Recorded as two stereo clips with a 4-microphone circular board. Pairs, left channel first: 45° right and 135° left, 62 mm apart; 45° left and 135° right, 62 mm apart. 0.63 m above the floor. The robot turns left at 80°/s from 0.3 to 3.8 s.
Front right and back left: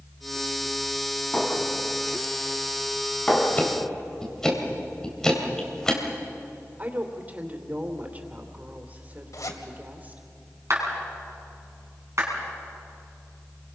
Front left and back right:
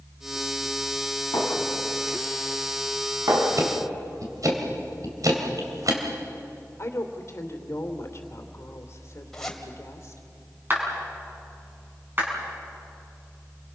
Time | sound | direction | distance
1.3 | a clink | 35° left | 4 m
3.6 | ticking | 105° right | 3 m
6.8 | a woman speaking | 75° left | 2.5 m
9.3 | a zipper | 35° right | 2.5 m
10.7 | a clap | 175° left | 6 m